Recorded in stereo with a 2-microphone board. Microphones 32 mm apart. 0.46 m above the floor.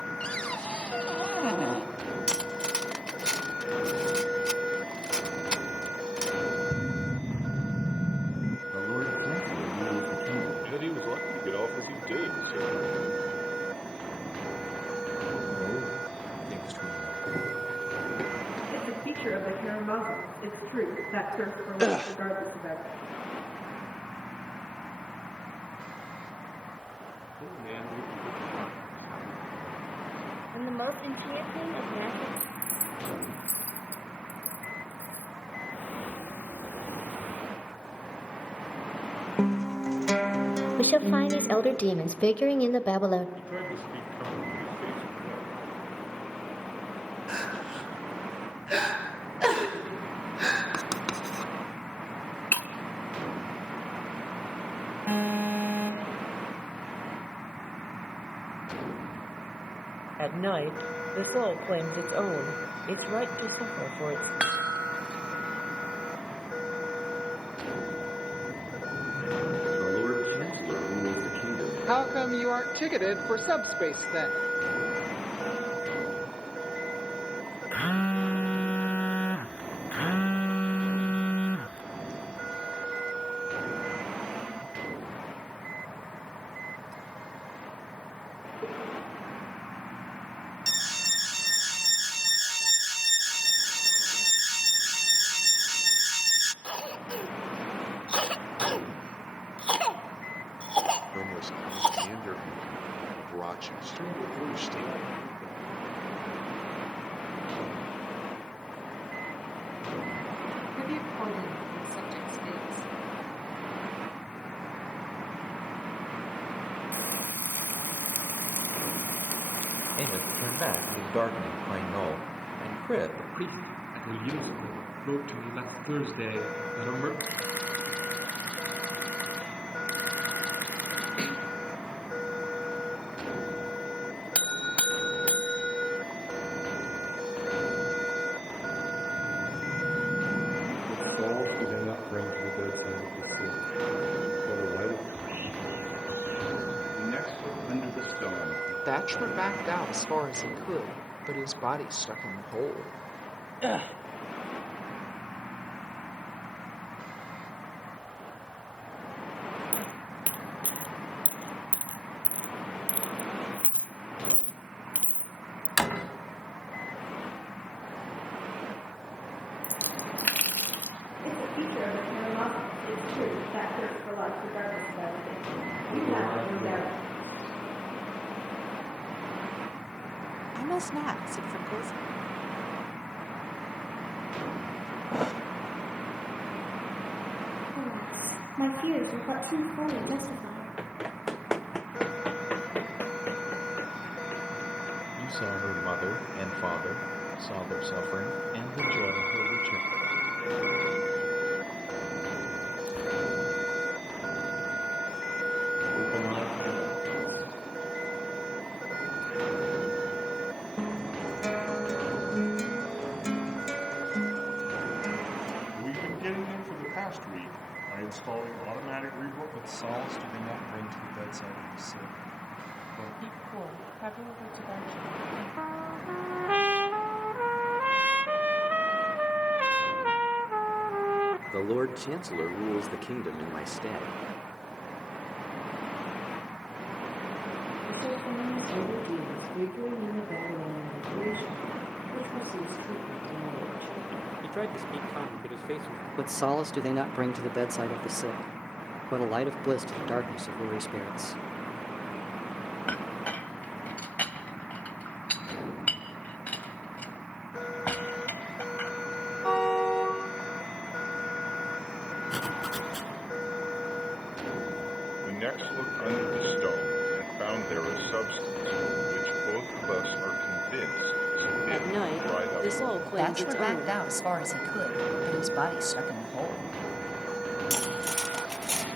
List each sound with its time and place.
0.2 s a cupboard door: 35° left (ahead or behind), 1.9 m
2.3 s cutlery clinking: 25° right (ahead or behind), 0.8 m
6.7 s a whoosh: 40° left (ahead or behind), 0.8 m
8.7 s a man speaking: 70° right (ahead or behind), 2.5 m
10.6 s a man speaking: 40° right (ahead or behind), 1.7 m
15.5 s a man speaking: 5° right (ahead or behind), 7.5 m
17.3 s running footsteps: 5° left (ahead or behind), 2.0 m; by 18.6 s 10° right (ahead or behind), 4 m
18.7 s a woman speaking: 50° left (ahead or behind), 6.5 m
21.8 s a gasp: 25° left (ahead or behind), 0.9 m
27.4 s a man speaking: 40° left (ahead or behind), 4 m
30.5 s a woman speaking: 60° right (ahead or behind), 1.9 m
32.4 s keys jangling: 75° left (ahead or behind), 1.3 m
35.7 s a sliding door: 70° left (ahead or behind), 7.5 m
39.4 s a guitar: 20° left (ahead or behind), 1.0 m
40.8 s a woman speaking: 45° left (ahead or behind), 1.9 m
43.4 s a man speaking: 45° right (ahead or behind), 5.5 m
47.3 s crying: 25° right (ahead or behind), 7.5 m
50.7 s writing: 25° left (ahead or behind), 1.3 m
52.5 s breaking glass: 75° left (ahead or behind), 1.0 m
55.1 s an alarm: 70° right (ahead or behind), 3 m
60.2 s a woman speaking: 55° right (ahead or behind), 1.7 m
64.4 s a chime: 40° right (ahead or behind), 3.5 m
68.3 s a whoosh: 5° right (ahead or behind), 3 m
69.7 s a man speaking: 45° right (ahead or behind), 7 m
71.9 s a woman speaking: 30° right (ahead or behind), 0.9 m
77.7 s a phone buzzing: 55° left (ahead or behind), 1.0 m
88.6 s a cowbell: 35° right (ahead or behind), 10 m
90.7 s an alarm: 20° right (ahead or behind), 0.6 m
96.6 s a cough: 35° left (ahead or behind), 1.6 m
101.1 s a man speaking: 25° left (ahead or behind), 1.4 m
103.8 s a man speaking: 25° right (ahead or behind), 8 m
110.8 s a woman speaking: 25° right (ahead or behind), 4.5 m
116.9 s frying: 80° right, 3 m
120.0 s a man speaking: 5° right (ahead or behind), 2.0 m
123.2 s a man speaking: 45° right (ahead or behind), 4 m
127.2 s a camera shutter: 70° right (ahead or behind), 7 m
131.2 s a snare drum: 35° left (ahead or behind), 3 m
134.3 s a buzzer: 35° left (ahead or behind), 1.6 m
139.2 s a whoosh: 75° right (ahead or behind), 3 m
140.9 s a man speaking: 75° left (ahead or behind), 6.5 m
145.1 s whispering: 70° right (ahead or behind), 4 m
146.9 s a man speaking: 35° left (ahead or behind), 6 m
148.8 s a woman speaking: 25° right (ahead or behind), 1.4 m
153.6 s a gasp: 45° right (ahead or behind), 1.5 m
159.7 s a dropped coin: 55° right (ahead or behind), 1.2 m
165.8 s a door slam: centre (ahead or behind), 2.5 m
169.6 s a splash: 60° left (ahead or behind), 1.9 m
171.2 s a woman speaking: 85° right, 10 m
175.9 s a man speaking: 85° right, 8.5 m
180.6 s a woman speaking: 10° right (ahead or behind), 0.7 m
185.1 s a thud: 5° right (ahead or behind), 1.2 m
187.8 s a woman speaking: 70° right (ahead or behind), 9.5 m
190.8 s running footsteps: 25° right (ahead or behind), 1.8 m; by 195.0 s 80° left, 4.5 m
195.2 s a man speaking: 35° left (ahead or behind), 1.6 m
198.8 s typing on a keyboard: 55° right (ahead or behind), 4.5 m
202.9 s tearing paper: 55° right (ahead or behind), 5.5 m
205.9 s a man speaking: 65° right (ahead or behind), 9.5 m
210.8 s a guitar: 15° right (ahead or behind), 2.5 m
215.8 s a man speaking: 20° left (ahead or behind), 3 m
219.5 s a man speaking: 20° right (ahead or behind), 2.5 m
223.2 s a woman speaking: 35° left (ahead or behind), 2.5 m
225.6 s a trumpet: 50° right (ahead or behind), 0.6 m
231.5 s a man speaking: 15° right (ahead or behind), 1.4 m
237.9 s a woman speaking: 75° right (ahead or behind), 9 m
244.4 s a man speaking: centre (ahead or behind), 0.8 m
246.2 s a man speaking: 10° right (ahead or behind), 0.9 m
252.9 s a clink: 55° left (ahead or behind), 1.4 m
259.4 s a car horn: 35° right (ahead or behind), 9 m
262.3 s a zipper: 5° left (ahead or behind), 6.5 m
265.2 s a man speaking: 45° right (ahead or behind), 1.7 m
271.7 s a woman speaking: 15° right (ahead or behind), 0.8 m
273.2 s a woman speaking: 5° right (ahead or behind), 2.5 m
277.7 s cutlery clinking: 5° right (ahead or behind), 6.5 m